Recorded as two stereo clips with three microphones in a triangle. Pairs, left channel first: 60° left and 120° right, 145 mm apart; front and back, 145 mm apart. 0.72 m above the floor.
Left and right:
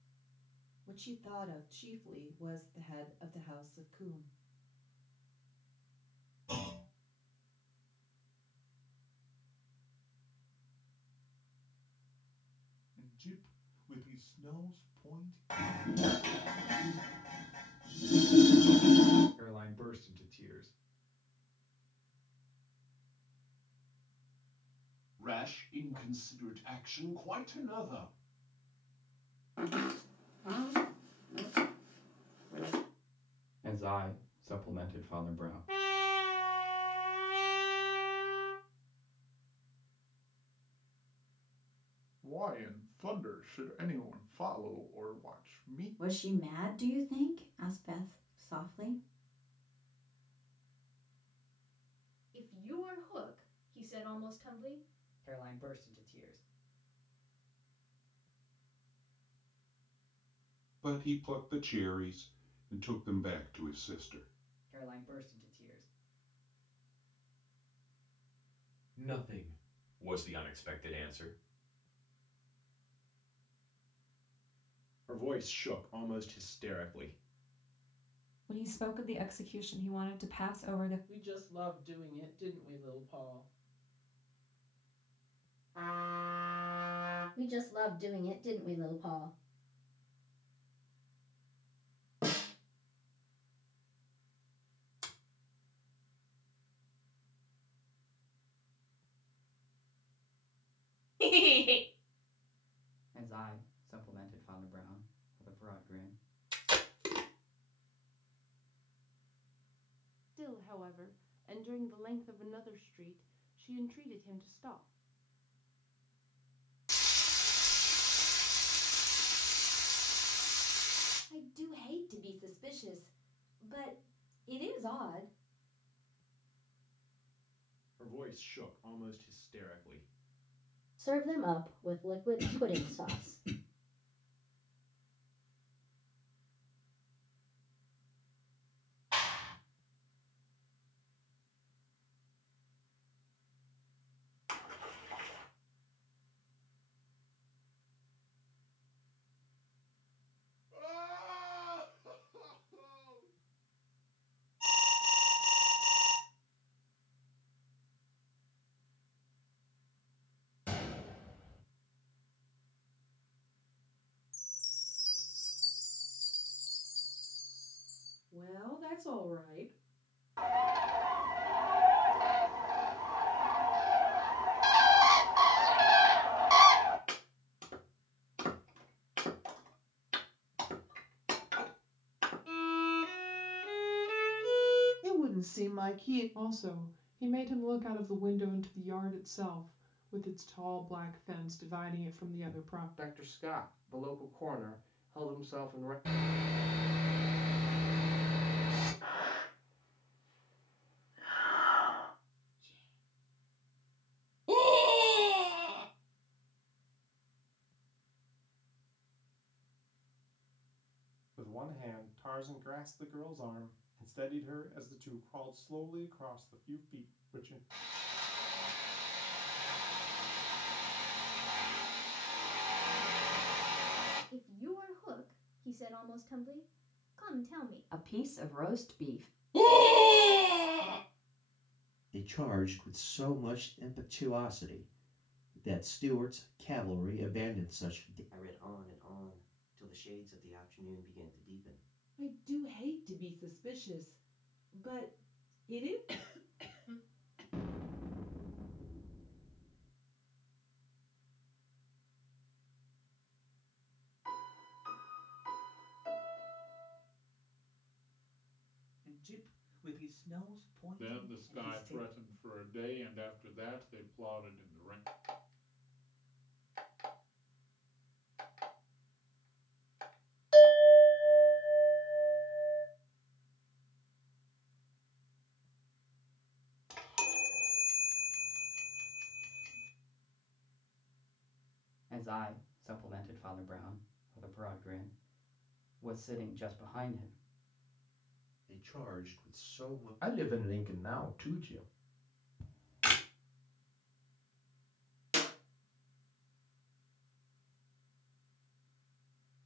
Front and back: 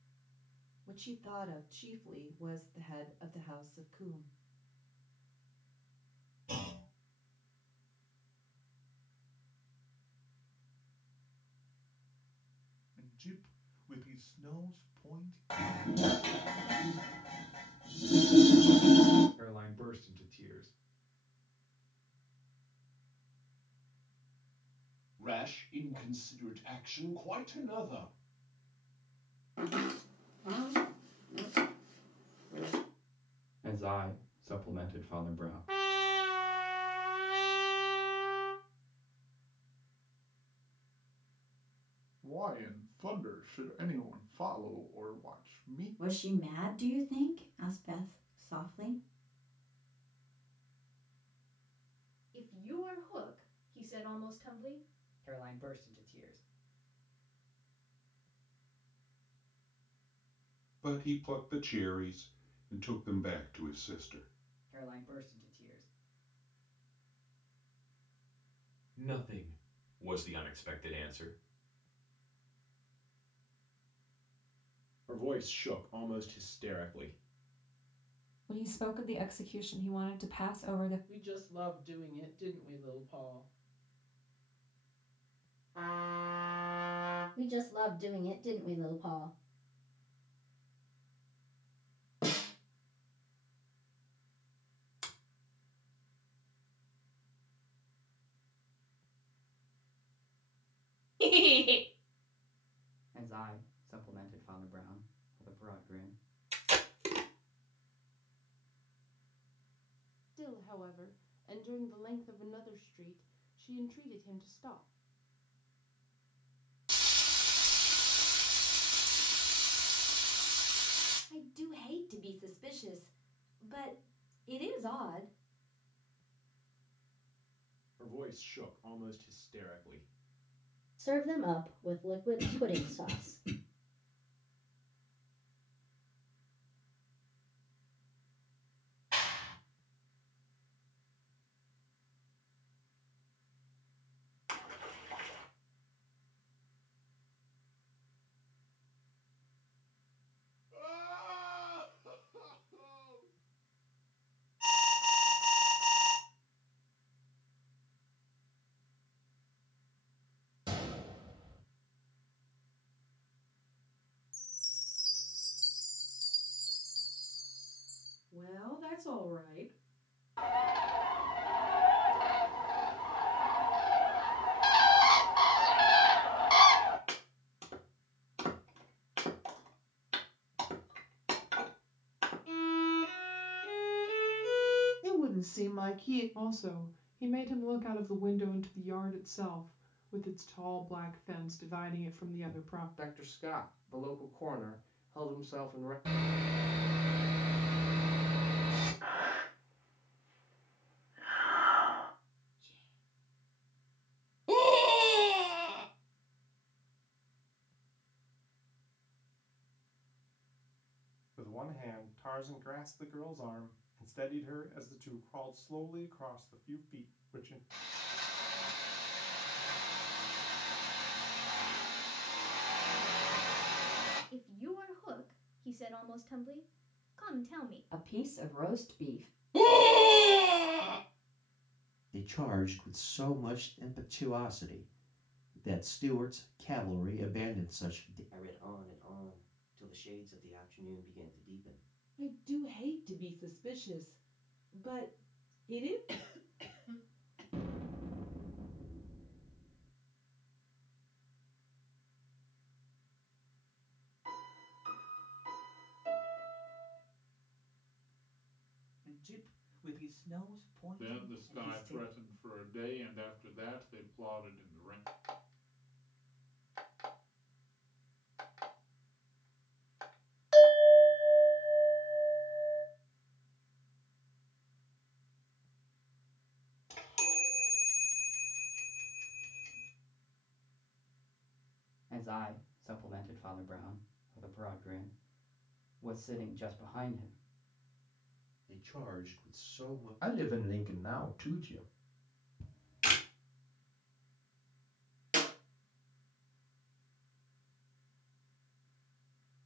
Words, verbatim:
What she thought of chiefly was the head of the house of Coombe. And Jip, with his nose pointing... Caroline burst into tears. Rash, inconsiderate action, quite another. As I, supplemented Father Brown. Why in thunder should anyone follow or watch me? Was she mad, do you think? Asked Beth softly. If you are Hook, he said almost humbly. Caroline burst into tears. But he plucked the cherries and took them back to his sister. Caroline burst into tears. Nothing, was the unexpected answer. Her voice shook almost hysterically. When he spoke of the execution, he wanted to pass over the... We just loved doing it, didn't we, little Paul? We just loved doing it, didn't we, little Paul? As I, supplemented Father Brown with a broad grin. Still, however, entering the length of another street, she entreated him to stop. I do hate to be suspicious, but it is odd. Her voice shook almost hysterically. Serve them up with liquid pudding sauce. Well, that's all right. It wouldn't seem like he... Also, he made him look out of the window into the yard itself, with its tall black fence dividing it from the other property. Doctor Scott, the local coroner, held himself in... Re- With one hand, Tarzan grasped the girl's arm and steadied her as the two crawled slowly across the few feet which... If you are Hook, he said almost humbly, come tell me. A piece of roast beef. They charged with so much impetuosity that Stuart's cavalry abandoned such... I read on and on till the shades of the afternoon began to deepen. I do hate to be suspicious, but it is... And Jip, with his nose pointing... Then the sky threatened for a day, and after that they plodded in the rain. As I, supplemented Father Brown with a broad grin, was sitting just behind him. They charged with so much... I live in Lincoln now, too, Jim.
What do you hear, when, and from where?
0.9 s a woman speaking: 155° right, 1.2 m
6.5 s a clunk: 170° left, 0.8 m
13.0 s a man speaking: 80° left, 0.9 m
15.5 s dishes clattering: 40° left, 0.6 m
19.4 s a man speaking: 165° left, 1.5 m
25.2 s a man speaking: straight behind, 2 m
29.6 s chopping: 165° left, 0.9 m
33.6 s a man speaking: 150° right, 1.9 m
35.7 s a trumpet: 90° left, 0.5 m
42.2 s a man speaking: 160° left, 0.7 m
46.0 s a woman speaking: 175° right, 1.2 m
52.3 s a woman speaking: 130° right, 2 m
55.2 s a man speaking: 115° left, 1.4 m
60.8 s a man speaking: 75° right, 0.9 m
64.7 s a man speaking: 130° right, 1.9 m
69.0 s a man speaking: 145° right, 1.9 m
75.1 s a man speaking: 145° left, 0.9 m
78.5 s a woman speaking: 40° left, 0.6 m
81.1 s a woman speaking: 155° right, 1.9 m
85.8 s a trumpet: 155° right, 1.2 m
87.4 s a woman speaking: 160° right, 1.2 m
92.2 s a snare drum: 55° right, 1.0 m
95.0 s a finger snap: 95° right, 0.9 m
101.2 s a giggle: 130° left, 0.7 m
103.1 s a man speaking: 115° left, 0.9 m
106.5 s tape being pulled: 165° right, 0.5 m
110.4 s a woman speaking: 45° right, 0.6 m
116.9 s frying: 125° left, 0.7 m
121.3 s a woman speaking: 100° right, 1.1 m
128.0 s a man speaking: 130° left, 0.9 m
131.0 s a woman speaking: 165° right, 1.3 m
132.4 s a cough: 135° right, 1.6 m
139.1 s a clap: 175° right, 1.8 m
144.5 s a splash: 150° right, 1.0 m
150.7 s crying: straight behind, 1.2 m
154.6 s an alarm: 110° right, 1.9 m
160.7 s a gunshot: 135° left, 0.6 m
164.3 s a chime: 95° left, 0.7 m
168.3 s a woman speaking: 165° right, 1.7 m
170.4 s a bird: 55° right, 0.5 m
177.1 s chopping: 145° right, 0.7 m
182.5 s a violin: 30° right, 0.7 m
185.0 s a woman speaking: 60° right, 0.7 m
186.3 s a woman speaking: 65° right, 0.7 m
193.0 s a man speaking: 50° right, 0.8 m
196.1 s sawing: 125° right, 1.9 m
199.0 s breathing: 105° left, 0.6 m
202.6 s whispering: 170° left, 1.3 m
204.5 s a scream: 95° right, 0.7 m
211.4 s a man speaking: 70° right, 0.9 m
217.7 s sawing: 175° right, 2 m
224.3 s a woman speaking: 95° right, 0.6 m
227.9 s a woman speaking: 30° right, 1.0 m
229.5 s a scream: 95° left, 1.5 m
232.1 s a man speaking: 65° left, 0.8 m
238.3 s a man speaking: 165° left, 1.5 m
242.2 s a woman speaking: 160° right, 1.0 m
246.1 s a cough: 160° left, 1.3 m
247.5 s an explosion: 155° left, 0.7 m
254.2 s a piano: 140° left, 0.9 m
259.0 s a man speaking: 140° right, 1.5 m
261.0 s a man speaking: 130° right, 1.9 m
265.1 s an alarm clock: 115° right, 0.8 m
270.5 s a bell: 95° left, 0.9 m
276.9 s a chime: 35° right, 0.7 m
282.1 s a man speaking: 25° right, 1.0 m
288.7 s a man speaking: 145° left, 1.3 m
290.2 s a man speaking: 5° left, 0.9 m
292.6 s a camera shutter: 20° right, 0.7 m
295.3 s a clap: 160° right, 0.7 m